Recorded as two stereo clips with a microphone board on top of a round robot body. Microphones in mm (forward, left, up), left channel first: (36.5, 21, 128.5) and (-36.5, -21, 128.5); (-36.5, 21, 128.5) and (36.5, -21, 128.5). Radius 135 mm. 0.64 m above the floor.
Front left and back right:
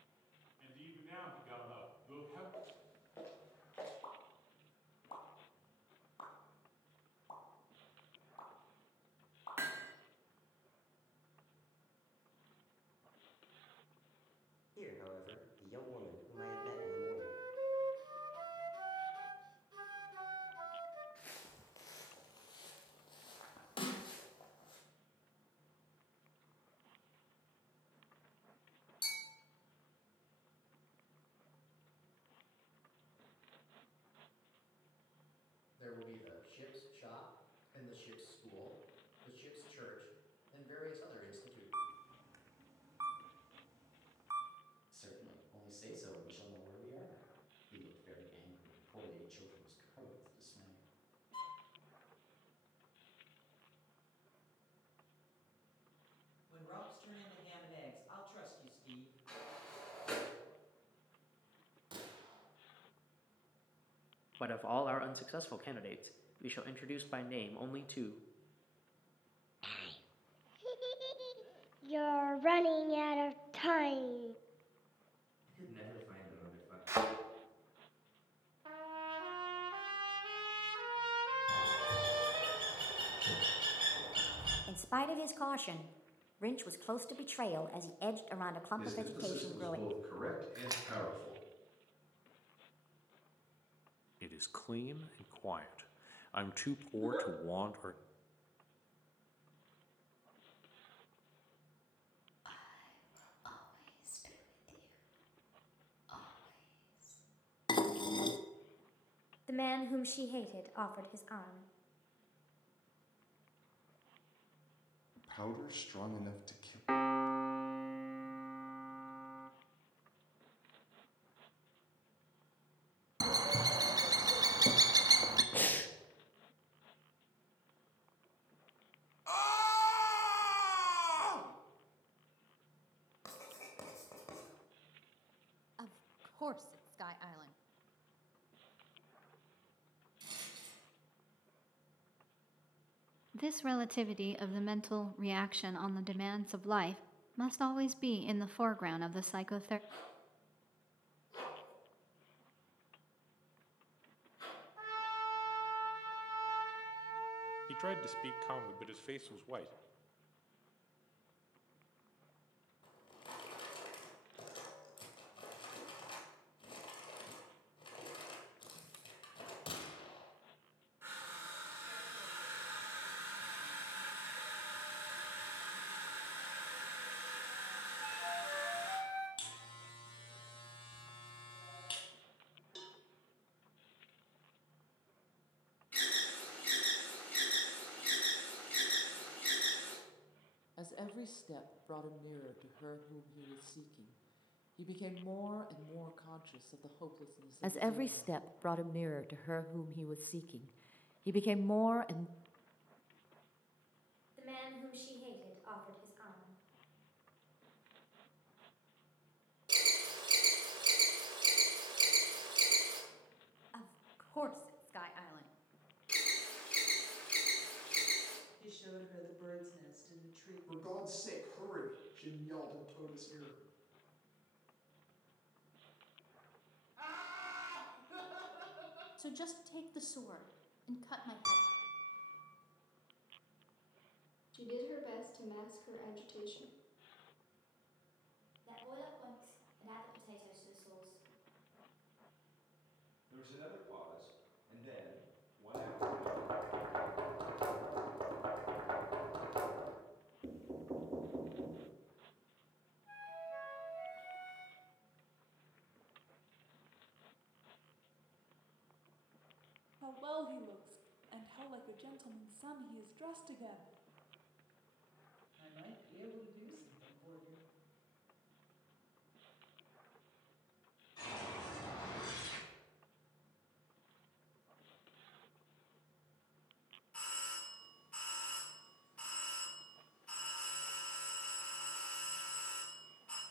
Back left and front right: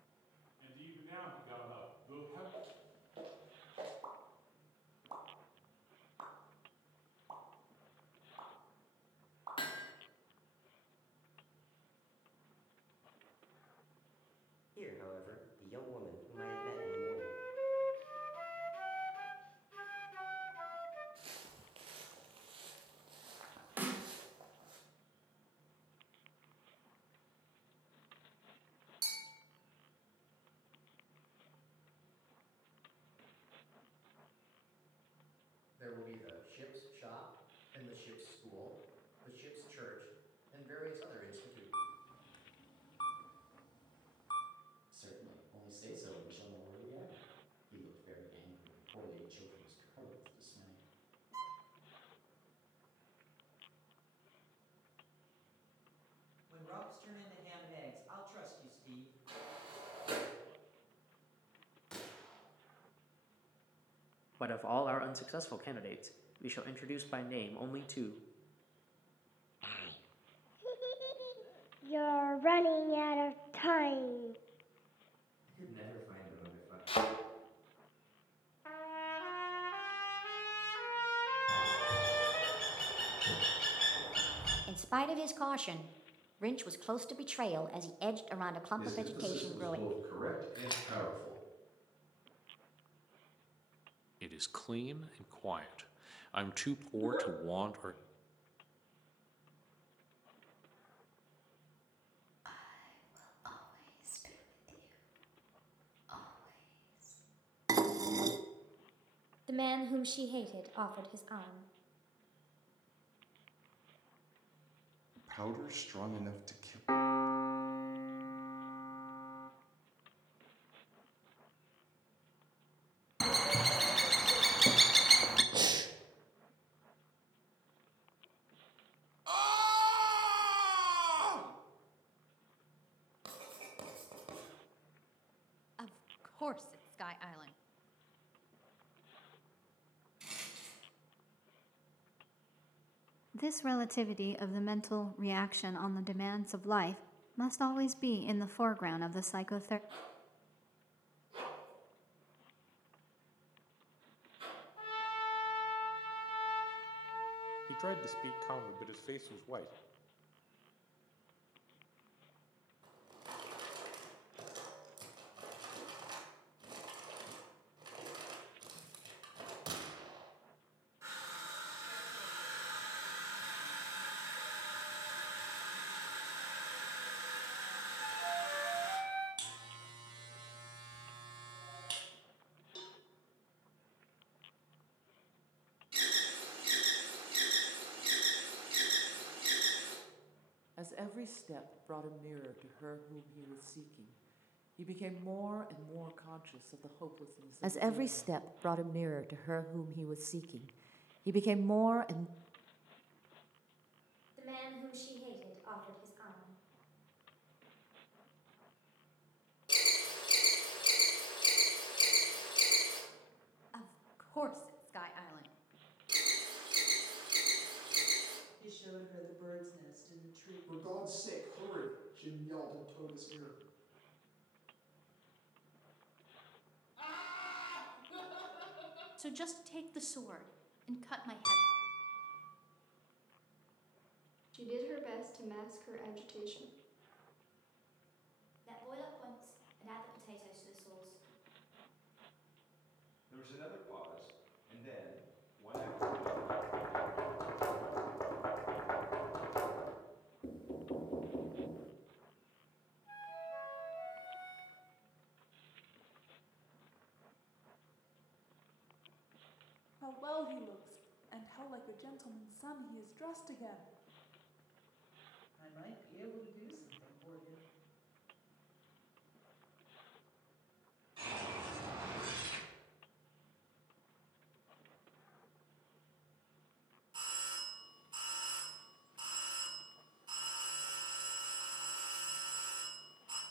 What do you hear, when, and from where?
0.6 s a man speaking: 70° right, 7.5 m
2.5 s footsteps: 25° right, 5 m; by 3.9 s 45° right, 4.5 m
4.0 s a pop: 5° left, 2.5 m
9.6 s hammering: 150° left, 1.5 m
14.8 s a man speaking: 80° left, 3 m
16.4 s a flute: 135° right, 1.2 m
21.1 s footsteps: 50° right, 0.8 m; by 24.8 s straight ahead, 2.5 m
23.8 s a snare drum: 40° left, 1.8 m
29.0 s a bell: 10° left, 5 m
35.8 s a man speaking: 30° left, 5 m
41.7 s a camera shutter: 160° left, 1.5 m
44.9 s a man speaking: 55° right, 5 m
51.3 s a violin: 20° left, 1.8 m
56.5 s a man speaking: 25° left, 4 m
59.3 s a sliding door: 50° right, 4 m
61.9 s a gunshot: 130° right, 2.5 m
64.4 s a man speaking: 95° left, 0.8 m
69.6 s a child speaking: 115° left, 0.7 m
75.5 s a man speaking: 70° right, 7.5 m
76.9 s a thud: 150° left, 1.5 m
78.7 s a trumpet: 150° right, 1.9 m
81.5 s a bird: 130° right, 5.5 m
84.7 s a woman speaking: 30° left, 1.1 m
88.8 s a man speaking: 75° right, 6.5 m
90.5 s a splash: 170° left, 1.8 m
94.2 s a man speaking: 55° left, 0.6 m
96.9 s a giggle: 70° right, 7 m
102.5 s whispering: 25° left, 5 m
107.7 s dishes clattering: 10° left, 0.8 m
109.5 s a woman speaking: 30° right, 1.2 m
115.2 s a man speaking: 10° left, 1.7 m
116.9 s a piano: 115° left, 1.0 m
123.2 s a bird: 120° right, 1.1 m
125.5 s breathing: 35° right, 1.1 m
129.3 s a scream: 20° right, 1.6 m
133.2 s writing: 25° right, 3 m
135.8 s a woman speaking: 130° right, 0.7 m
140.2 s a rattle: 115° right, 1.4 m
143.3 s a woman speaking: 150° left, 0.5 m
149.9 s a zipper: 15° right, 5.5 m
154.8 s a trumpet: 160° left, 2.5 m
157.7 s a man speaking: 130° left, 0.8 m
162.8 s a drawer: 5° left, 2 m
169.7 s a gunshot: 10° left, 1.4 m
171.0 s crushing: 85° right, 3 m
178.0 s a flute: 75° left, 3.5 m
179.4 s a buzzer: 5° left, 2.5 m
182.8 s a cowbell: 120° left, 2 m
185.9 s an alarm: 40° right, 6.5 m
190.8 s a woman speaking: 25° left, 1.0 m
197.6 s a woman speaking: 20° right, 0.6 m
204.4 s a woman speaking: 80° right, 3.5 m
209.7 s an alarm: straight behind, 2.5 m
213.7 s a woman speaking: 90° left, 1.4 m
216.1 s an alarm: 45° right, 3 m
218.6 s a woman speaking: 70° right, 5.5 m
220.7 s a woman speaking: 55° right, 5.5 m
227.0 s laughter: 155° left, 3 m
229.2 s a woman speaking: 65° left, 1.4 m
231.4 s a piano: 170° left, 2.5 m
234.5 s a woman speaking: 50° left, 3 m
238.7 s a woman speaking: 125° right, 3.5 m
243.3 s a man speaking: 145° right, 4.5 m
245.7 s knocking: 160° right, 2.5 m
250.4 s knocking: 160° left, 1.8 m
253.1 s a flute: 105° left, 4 m
260.0 s a woman speaking: 165° right, 1.7 m
265.6 s a woman speaking: 155° right, 4.5 m
271.2 s a whoosh: 10° right, 6.5 m
277.1 s a doorbell: 45° right, 3 m